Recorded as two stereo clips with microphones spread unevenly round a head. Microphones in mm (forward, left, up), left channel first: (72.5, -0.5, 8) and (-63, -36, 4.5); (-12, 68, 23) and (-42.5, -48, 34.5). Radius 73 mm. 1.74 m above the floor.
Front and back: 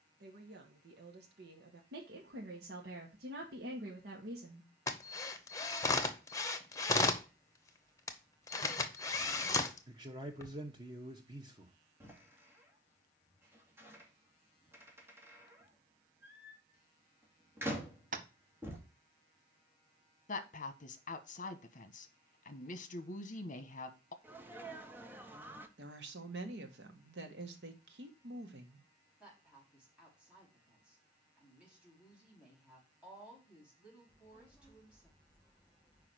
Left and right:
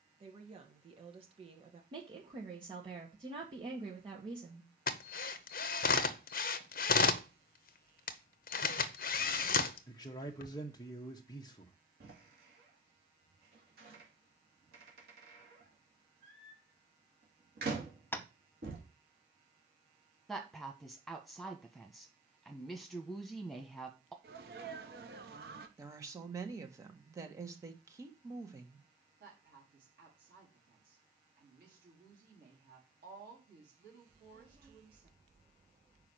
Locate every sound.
0.2 s a woman speaking: 150° right, 2 m
1.9 s a woman speaking: 155° right, 1.7 m
4.9 s a drill: 85° left, 0.7 m
9.9 s a man speaking: 135° left, 0.9 m
12.0 s a door slam: 90° right, 2.5 m
18.1 s tapping: 150° left, 1.0 m
20.3 s a woman speaking: 15° right, 1.2 m
24.2 s a sneeze: 85° right, 1.2 m
25.8 s a woman speaking: 170° right, 1.5 m
29.2 s a woman speaking: 80° right, 4.5 m
34.1 s a child speaking: 90° right, 4.5 m